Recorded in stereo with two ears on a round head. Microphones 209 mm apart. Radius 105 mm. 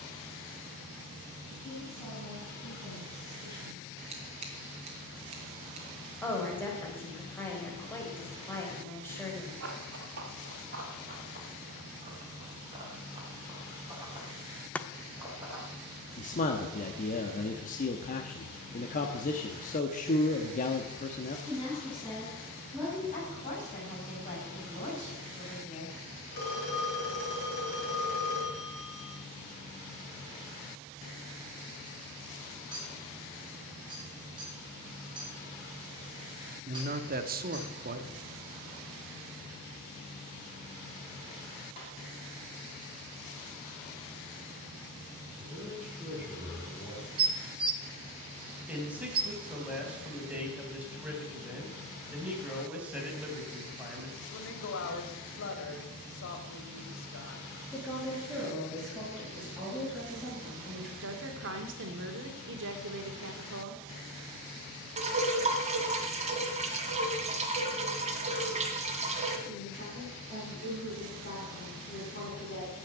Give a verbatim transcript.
Oh, I definitely keep the frying at quite this quiet to make sure to He smiled at the idea of any concealed passion in a composition so sure of gallant personnel. The master said, well, the F chorister had things like his lordship over here. You're not that sort, quite. Village treasurer, what? In six weeks or less from the date of this terrific event, the Negro is set at liberty by a ma- Flamingo hours flutter softly through the sky. The gaudy hero of the sculptor is always represented in the tr- darker crimes than murder, ejaculated Capitola. In the trumpet and the illusion of battle was called today.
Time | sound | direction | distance
1.5 | a woman speaking | 15° left (ahead or behind) | 5 m
4.1 | scissors | 25° right (ahead or behind) | 2.5 m
6.2 | a woman speaking | 10° left (ahead or behind) | 3.5 m
9.6 | running footsteps | 55° right (ahead or behind) | 2.5 m
14.8 | chopping | 5° left (ahead or behind) | 0.7 m
16.2 | a man speaking | 35° left (ahead or behind) | 1.0 m
21.5 | a woman speaking | 5° left (ahead or behind) | 6 m
23.1 | a woman speaking | 35° left (ahead or behind) | 5.5 m
26.3 | a phone ringing | 40° left (ahead or behind) | 5 m
32.7 | a clink | 20° right (ahead or behind) | 5 m
36.7 | a man speaking | 40° right (ahead or behind) | 1.1 m
41.8 | a snare drum | 30° left (ahead or behind) | 4 m
45.4 | a man speaking | centre (ahead or behind) | 8.5 m
47.2 | dishes clattering | 20° right (ahead or behind) | 1.2 m
48.7 | a man speaking | 5° right (ahead or behind) | 3.5 m
54.2 | a woman speaking | 60° left (ahead or behind) | 2.5 m
57.7 | a woman speaking | centre (ahead or behind) | 8.5 m
61.0 | a woman speaking | 55° right (ahead or behind) | 2 m
65.0 | dripping | 30° right (ahead or behind) | 1.8 m
69.5 | a woman speaking | 40° left (ahead or behind) | 6.5 m